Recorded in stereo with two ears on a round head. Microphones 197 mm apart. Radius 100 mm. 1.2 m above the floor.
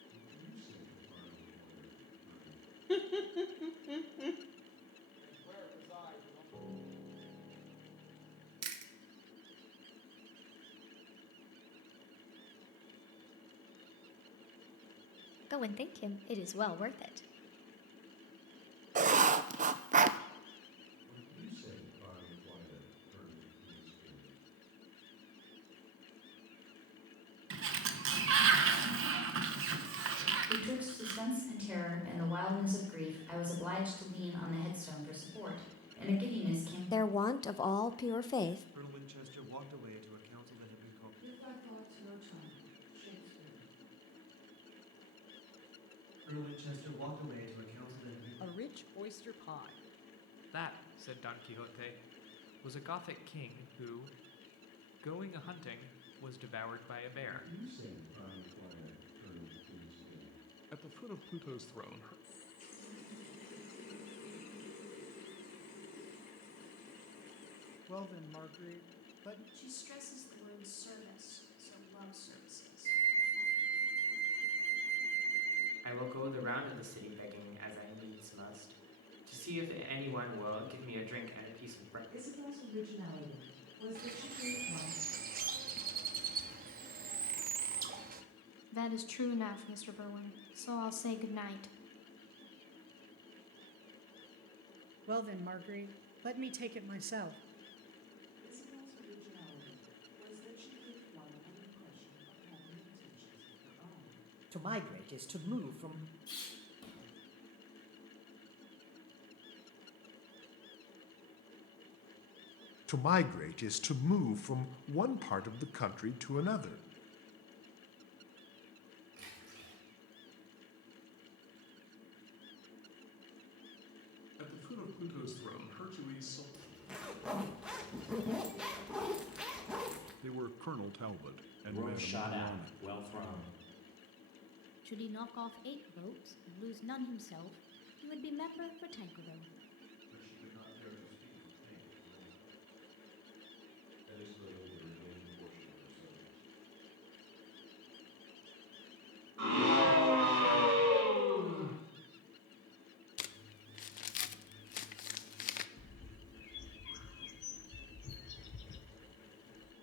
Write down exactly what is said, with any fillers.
Go and thank him. It is well worth it. Betwixt suspense and terror and the wildness of grief, I was obliged to lean on the headstone for support, and a giddiness came. Their want of all pure faith. Earl Winchester walked away to a council that had been called. Give thy thoughts no time. Shakespeare. Earl Winchester walked away to a council that had been. A rich oyster pie. That, said Don Quixote, was a Gothic king who, going a-hunting, was devoured by a bear. At the foot of Pluto's throne. Well then, Marguerite, but... She stresses the word service, so love services. I will go the round of the city begging as I needs must, to see if anyone will give me a drink and a piece of bread. Isabel's originality was that she gave one. That is true enough, Mister Berwin, so I'll say good night. Well then, Marguerite, let me take it myself. Isabel's originality was that she gave one an impression of having intentions of her own. To migrate is to move from... To migrate is to move from one part of the country to another. Pluto's throne, Hercules saw. They were Colonel Talbot and Madame shot out, well thrown. Should he knock off eight votes and lose none himself, he would be member for Tanqueray. But she could not dare to speak of Tanqueray. That is the remaining portion of the subject.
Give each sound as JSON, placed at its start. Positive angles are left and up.
{"t": 0.1, "sound": "a man speaking", "side_deg": -35, "distance_m": 8.0}
{"t": 2.9, "sound": "laughter", "side_deg": 0, "distance_m": 0.8}
{"t": 5.2, "sound": "a woman speaking", "side_deg": 25, "distance_m": 5.0}
{"t": 6.5, "sound": "a piano", "side_deg": 10, "distance_m": 5.0}
{"t": 8.6, "sound": "chewing", "side_deg": -70, "distance_m": 1.2}
{"t": 15.5, "sound": "a woman speaking", "side_deg": 30, "distance_m": 0.6}
{"t": 18.9, "sound": "writing", "side_deg": -35, "distance_m": 0.5}
{"t": 21.1, "sound": "a man speaking", "side_deg": -10, "distance_m": 4.0}
{"t": 27.5, "sound": "a sliding door", "side_deg": -60, "distance_m": 0.9}
{"t": 30.5, "sound": "a woman speaking", "side_deg": -5, "distance_m": 4.0}
{"t": 36.9, "sound": "a woman speaking", "side_deg": 15, "distance_m": 0.6}
{"t": 38.8, "sound": "a man speaking", "side_deg": -80, "distance_m": 1.1}
{"t": 41.2, "sound": "a woman speaking", "side_deg": -60, "distance_m": 5.0}
{"t": 46.3, "sound": "a man speaking", "side_deg": -65, "distance_m": 7.0}
{"t": 48.4, "sound": "a woman speaking", "side_deg": 45, "distance_m": 0.7}
{"t": 50.5, "sound": "a man speaking", "side_deg": 65, "distance_m": 1.2}
{"t": 57.2, "sound": "a man speaking", "side_deg": -80, "distance_m": 3.5}
{"t": 60.7, "sound": "a man speaking", "side_deg": 5, "distance_m": 0.7}
{"t": 62.2, "sound": "a running tap", "side_deg": 35, "distance_m": 2.5}
{"t": 67.9, "sound": "a man speaking", "side_deg": 15, "distance_m": 0.9}
{"t": 69.5, "sound": "a woman speaking", "side_deg": 80, "distance_m": 3.0}
{"t": 72.8, "sound": "a flute", "side_deg": -30, "distance_m": 1.5}
{"t": 75.8, "sound": "a man speaking", "side_deg": -65, "distance_m": 2.5}
{"t": 82.1, "sound": "a woman speaking", "side_deg": -40, "distance_m": 6.5}
{"t": 84.0, "sound": "a bird", "side_deg": -40, "distance_m": 0.7}
{"t": 88.7, "sound": "a woman speaking", "side_deg": 85, "distance_m": 1.3}
{"t": 95.1, "sound": "a man speaking", "side_deg": -40, "distance_m": 0.6}
{"t": 98.4, "sound": "a woman speaking", "side_deg": -10, "distance_m": 4.0}
{"t": 104.5, "sound": "a man speaking", "side_deg": -25, "distance_m": 0.9}
{"t": 106.3, "sound": "a squeak", "side_deg": 20, "distance_m": 3.0}
{"t": 112.9, "sound": "a man speaking", "side_deg": 45, "distance_m": 0.6}
{"t": 119.2, "sound": "a splash", "side_deg": -50, "distance_m": 3.5}
{"t": 124.4, "sound": "a man speaking", "side_deg": 60, "distance_m": 2.0}
{"t": 126.5, "sound": "a zipper", "side_deg": -5, "distance_m": 1.3}
{"t": 130.2, "sound": "a man speaking", "side_deg": -60, "distance_m": 0.6}
{"t": 131.7, "sound": "a man speaking", "side_deg": 25, "distance_m": 3.0}
{"t": 134.8, "sound": "a woman speaking", "side_deg": 50, "distance_m": 0.9}
{"t": 140.1, "sound": "a man speaking", "side_deg": -60, "distance_m": 8.0}
{"t": 144.1, "sound": "a man speaking", "side_deg": -60, "distance_m": 6.0}
{"t": 149.4, "sound": "a scream", "side_deg": -50, "distance_m": 6.0}
{"t": 153.2, "sound": "crumpling", "side_deg": 35, "distance_m": 0.5}
{"t": 155.8, "sound": "a bird", "side_deg": 50, "distance_m": 0.8}